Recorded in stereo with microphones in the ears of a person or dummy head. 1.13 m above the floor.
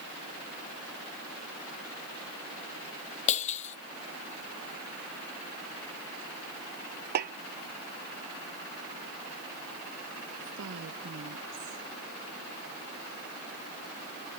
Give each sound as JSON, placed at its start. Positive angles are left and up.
{"t": 3.3, "sound": "breaking glass", "side_deg": 30}
{"t": 7.2, "sound": "a snare drum", "side_deg": -45}
{"t": 10.4, "sound": "a woman speaking", "side_deg": -65}